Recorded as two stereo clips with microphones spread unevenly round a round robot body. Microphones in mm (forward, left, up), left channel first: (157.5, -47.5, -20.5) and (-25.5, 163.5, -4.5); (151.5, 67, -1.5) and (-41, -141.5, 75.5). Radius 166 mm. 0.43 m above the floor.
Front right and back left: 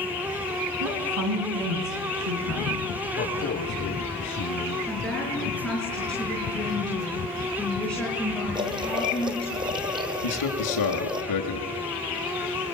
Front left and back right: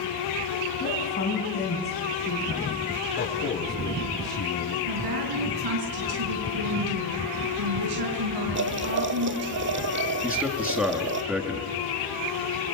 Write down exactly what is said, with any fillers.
From planes to of course, a badly constituted reindeer from which I can buy. You step aside, Beckett.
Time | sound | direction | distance
0.8 | a woman speaking | 110° left | 4.5 m
3.2 | a man speaking | straight ahead | 5 m
4.9 | a woman speaking | 135° right | 6 m
8.6 | boiling | 165° right | 1.0 m
10.2 | a man speaking | 45° right | 5 m